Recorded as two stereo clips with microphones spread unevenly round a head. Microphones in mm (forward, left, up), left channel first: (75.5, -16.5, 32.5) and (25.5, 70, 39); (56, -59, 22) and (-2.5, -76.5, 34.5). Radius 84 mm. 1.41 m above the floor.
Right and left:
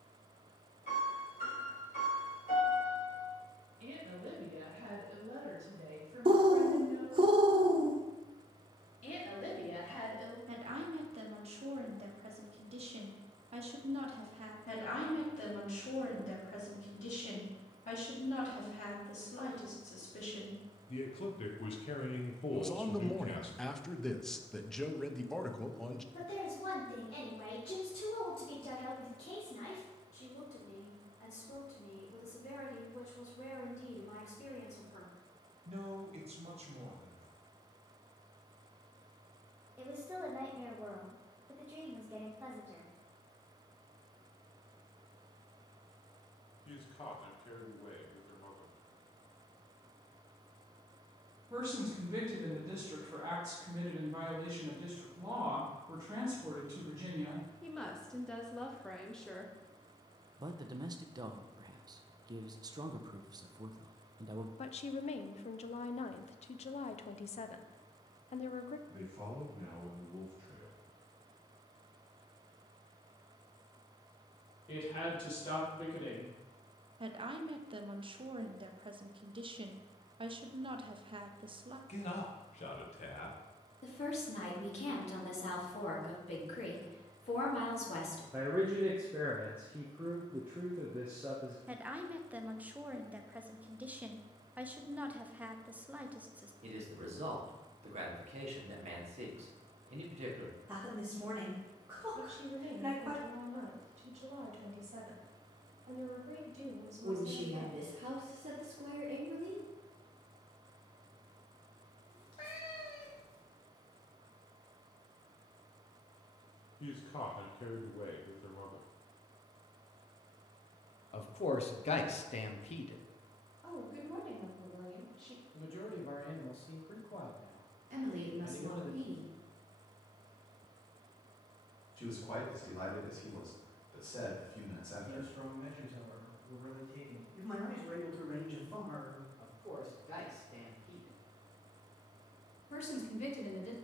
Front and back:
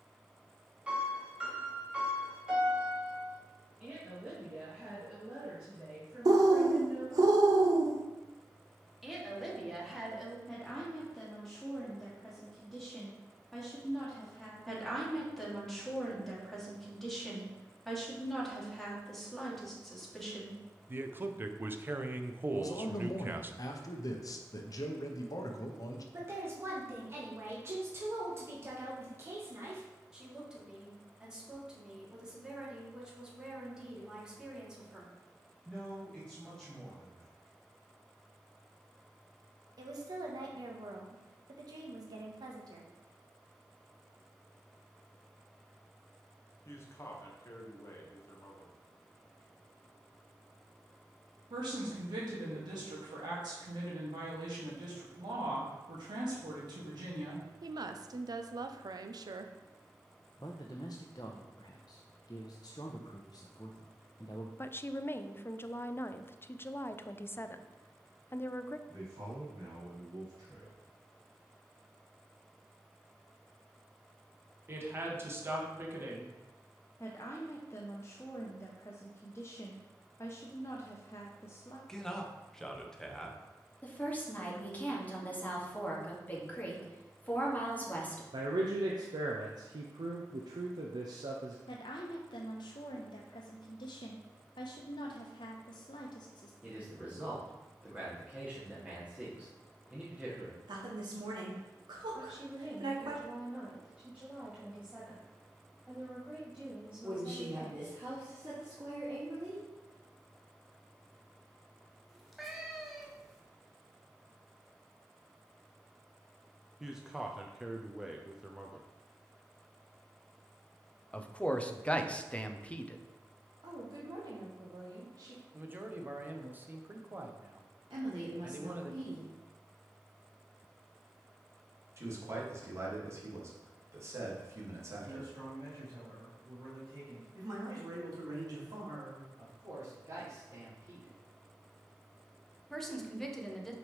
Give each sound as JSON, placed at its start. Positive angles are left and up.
{"t": 0.9, "sound": "a piano", "azimuth_deg": -100, "distance_m": 1.9}
{"t": 3.8, "sound": "a woman speaking", "azimuth_deg": 115, "distance_m": 1.8}
{"t": 6.2, "sound": "a bird", "azimuth_deg": 160, "distance_m": 0.5}
{"t": 9.0, "sound": "a woman speaking", "azimuth_deg": -75, "distance_m": 2.5}
{"t": 10.5, "sound": "a woman speaking", "azimuth_deg": 105, "distance_m": 1.1}
{"t": 14.7, "sound": "a woman speaking", "azimuth_deg": -70, "distance_m": 2.5}
{"t": 20.9, "sound": "a man speaking", "azimuth_deg": -100, "distance_m": 0.7}
{"t": 22.5, "sound": "a man speaking", "azimuth_deg": 25, "distance_m": 0.8}
{"t": 26.1, "sound": "a woman speaking", "azimuth_deg": -110, "distance_m": 1.4}
{"t": 30.1, "sound": "a woman speaking", "azimuth_deg": -85, "distance_m": 3.0}
{"t": 35.6, "sound": "a man speaking", "azimuth_deg": 100, "distance_m": 1.6}
{"t": 39.8, "sound": "a woman speaking", "azimuth_deg": -160, "distance_m": 1.0}
{"t": 46.6, "sound": "a man speaking", "azimuth_deg": -30, "distance_m": 1.6}
{"t": 51.5, "sound": "a woman speaking", "azimuth_deg": -170, "distance_m": 1.9}
{"t": 57.6, "sound": "a woman speaking", "azimuth_deg": -145, "distance_m": 0.6}
{"t": 60.4, "sound": "a man speaking", "azimuth_deg": 80, "distance_m": 0.5}
{"t": 64.6, "sound": "a woman speaking", "azimuth_deg": -40, "distance_m": 0.5}
{"t": 68.9, "sound": "a man speaking", "azimuth_deg": -165, "distance_m": 3.5}
{"t": 74.7, "sound": "a woman speaking", "azimuth_deg": -110, "distance_m": 1.8}
{"t": 77.0, "sound": "a woman speaking", "azimuth_deg": 80, "distance_m": 0.7}
{"t": 81.9, "sound": "a man speaking", "azimuth_deg": -65, "distance_m": 1.3}
{"t": 83.8, "sound": "a woman speaking", "azimuth_deg": -50, "distance_m": 2.0}
{"t": 88.3, "sound": "a man speaking", "azimuth_deg": -165, "distance_m": 0.6}
{"t": 91.7, "sound": "a woman speaking", "azimuth_deg": 45, "distance_m": 0.8}
{"t": 96.6, "sound": "a man speaking", "azimuth_deg": 120, "distance_m": 1.3}
{"t": 100.7, "sound": "a woman speaking", "azimuth_deg": -160, "distance_m": 1.6}
{"t": 102.1, "sound": "a woman speaking", "azimuth_deg": 115, "distance_m": 2.0}
{"t": 107.0, "sound": "a woman speaking", "azimuth_deg": 145, "distance_m": 2.0}
{"t": 112.1, "sound": "a cat meowing", "azimuth_deg": -90, "distance_m": 1.0}
{"t": 116.8, "sound": "a man speaking", "azimuth_deg": -70, "distance_m": 0.6}
{"t": 121.1, "sound": "a man speaking", "azimuth_deg": -50, "distance_m": 0.8}
{"t": 123.6, "sound": "a woman speaking", "azimuth_deg": -150, "distance_m": 2.0}
{"t": 125.5, "sound": "a man speaking", "azimuth_deg": -100, "distance_m": 1.0}
{"t": 127.9, "sound": "a woman speaking", "azimuth_deg": 150, "distance_m": 1.3}
{"t": 132.0, "sound": "a man speaking", "azimuth_deg": -120, "distance_m": 2.0}
{"t": 135.0, "sound": "a man speaking", "azimuth_deg": 150, "distance_m": 2.5}
{"t": 137.3, "sound": "a man speaking", "azimuth_deg": -145, "distance_m": 2.0}
{"t": 139.4, "sound": "a man speaking", "azimuth_deg": -120, "distance_m": 3.0}
{"t": 142.7, "sound": "a woman speaking", "azimuth_deg": -65, "distance_m": 1.4}